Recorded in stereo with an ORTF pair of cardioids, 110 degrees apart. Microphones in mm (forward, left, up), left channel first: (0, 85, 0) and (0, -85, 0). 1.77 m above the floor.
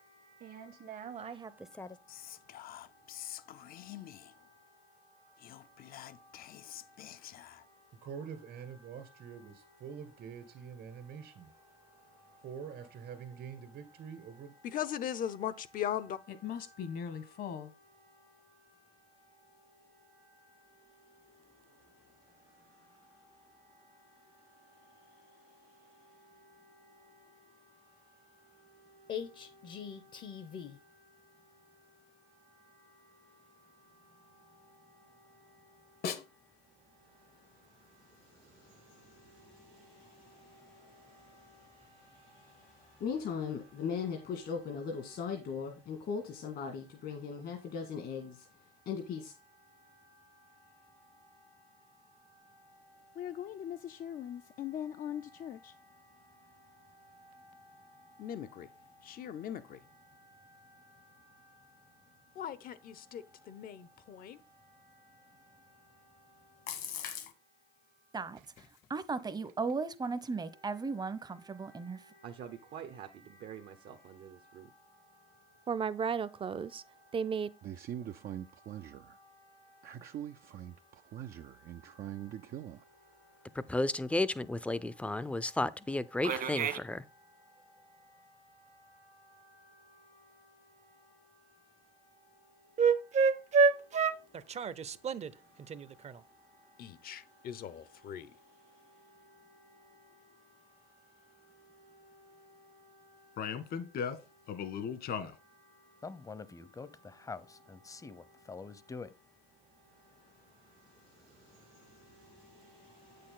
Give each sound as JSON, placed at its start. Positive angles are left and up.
{"t": 0.4, "sound": "a woman speaking", "azimuth_deg": -65, "distance_m": 1.7}
{"t": 2.1, "sound": "whispering", "azimuth_deg": 60, "distance_m": 0.6}
{"t": 7.9, "sound": "a man speaking", "azimuth_deg": -70, "distance_m": 2.0}
{"t": 14.6, "sound": "a woman speaking", "azimuth_deg": 55, "distance_m": 0.8}
{"t": 16.3, "sound": "a woman speaking", "azimuth_deg": 70, "distance_m": 1.7}
{"t": 29.1, "sound": "a woman speaking", "azimuth_deg": 55, "distance_m": 0.9}
{"t": 36.0, "sound": "a snare drum", "azimuth_deg": 70, "distance_m": 1.3}
{"t": 43.0, "sound": "a woman speaking", "azimuth_deg": 70, "distance_m": 1.8}
{"t": 53.1, "sound": "a woman speaking", "azimuth_deg": 55, "distance_m": 0.5}
{"t": 58.2, "sound": "a man speaking", "azimuth_deg": 55, "distance_m": 0.7}
{"t": 62.4, "sound": "a woman speaking", "azimuth_deg": 60, "distance_m": 0.9}
{"t": 66.7, "sound": "a splash", "azimuth_deg": 70, "distance_m": 1.6}
{"t": 68.1, "sound": "a woman speaking", "azimuth_deg": -25, "distance_m": 0.8}
{"t": 72.2, "sound": "a man speaking", "azimuth_deg": -65, "distance_m": 0.9}
{"t": 75.7, "sound": "a woman speaking", "azimuth_deg": -35, "distance_m": 0.6}
{"t": 77.6, "sound": "a man speaking", "azimuth_deg": -60, "distance_m": 0.5}
{"t": 83.5, "sound": "a man speaking", "azimuth_deg": 5, "distance_m": 0.5}
{"t": 86.2, "sound": "a man speaking", "azimuth_deg": -60, "distance_m": 1.5}
{"t": 92.8, "sound": "a flute", "azimuth_deg": -45, "distance_m": 0.7}
{"t": 94.3, "sound": "a man speaking", "azimuth_deg": -40, "distance_m": 0.7}
{"t": 96.8, "sound": "a man speaking", "azimuth_deg": 60, "distance_m": 0.9}
{"t": 103.4, "sound": "a man speaking", "azimuth_deg": 65, "distance_m": 1.7}
{"t": 106.0, "sound": "a man speaking", "azimuth_deg": 20, "distance_m": 0.7}